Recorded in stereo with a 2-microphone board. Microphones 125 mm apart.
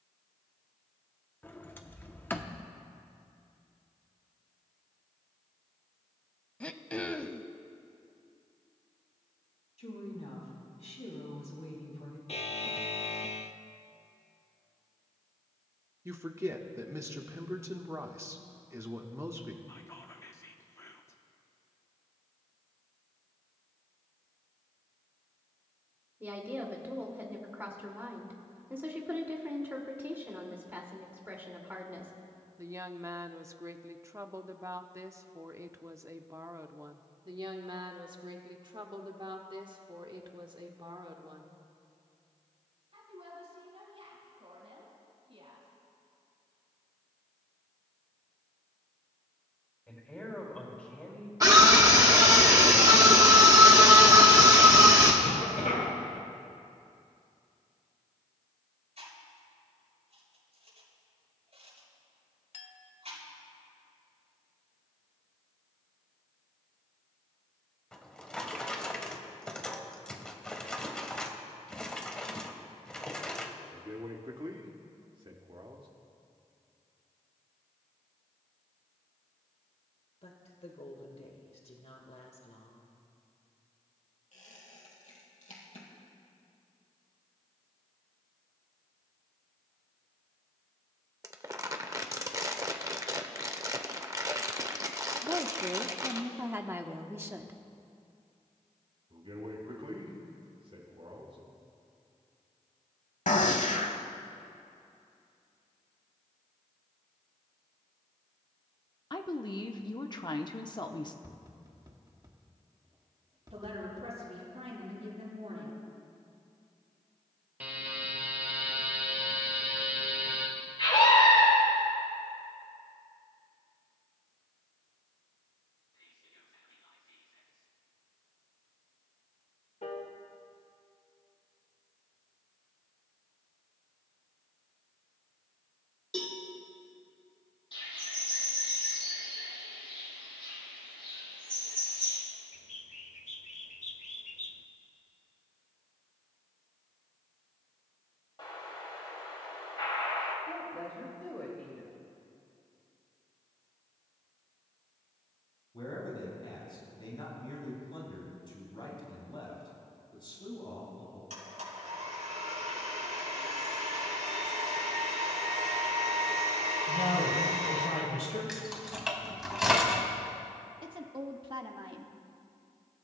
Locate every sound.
1.4 s a sliding door: 15° left (ahead or behind), 0.8 m
6.6 s throat clearing: 10° left (ahead or behind), 0.6 m
9.8 s a woman speaking: 65° left (ahead or behind), 3.5 m
12.3 s a buzzer: 55° left (ahead or behind), 0.6 m
16.1 s a man speaking: 20° right (ahead or behind), 1.1 m
19.7 s whispering: 25° left (ahead or behind), 0.8 m
26.2 s a woman speaking: 15° right (ahead or behind), 1.9 m
32.6 s a woman speaking: 25° right (ahead or behind), 0.7 m
37.2 s a woman speaking: 35° right (ahead or behind), 1.2 m
42.9 s a woman speaking: 55° right (ahead or behind), 6 m
49.9 s a man speaking: 10° left (ahead or behind), 4 m
51.4 s a scream: 25° right (ahead or behind), 1.0 m
55.2 s a cough: 80° left, 6.5 m
59.0 s chewing: 55° right (ahead or behind), 7 m
62.5 s a clink: 50° left (ahead or behind), 1.3 m
67.9 s a drawer: 5° left (ahead or behind), 1.4 m
73.7 s a man speaking: 40° right (ahead or behind), 1.6 m
80.2 s a woman speaking: 55° left (ahead or behind), 1.6 m
84.3 s a squeak: 75° left (ahead or behind), 3 m
91.2 s crumpling: 25° right (ahead or behind), 0.9 m
95.2 s a woman speaking: 20° right (ahead or behind), 0.9 m
99.1 s a man speaking: 50° right (ahead or behind), 4 m
103.3 s a gunshot: 80° left, 0.9 m
109.1 s a woman speaking: 35° left (ahead or behind), 0.8 m
111.2 s tapping: 30° right (ahead or behind), 1.4 m
113.5 s a woman speaking: 60° right (ahead or behind), 6.5 m
117.6 s a buzzer: 15° right (ahead or behind), 2 m
120.8 s a scream: 40° left (ahead or behind), 4.5 m
125.9 s whispering: 40° left (ahead or behind), 1.9 m
129.8 s a piano: 55° left (ahead or behind), 1.1 m
136.1 s a cowbell: 5° left (ahead or behind), 3 m
137.7 s a bird: 40° left (ahead or behind), 4.5 m
142.5 s a bird: 70° left (ahead or behind), 0.7 m
148.4 s an explosion: 40° left (ahead or behind), 2.5 m
150.4 s a woman speaking: 15° left (ahead or behind), 2.5 m
155.7 s a man speaking: 40° left (ahead or behind), 5.5 m
161.3 s a blender: 85° right, 5 m
166.9 s a man speaking: 70° left (ahead or behind), 5.5 m
168.5 s keys jangling: 5° right (ahead or behind), 2.5 m
170.8 s a woman speaking: 40° right (ahead or behind), 1.3 m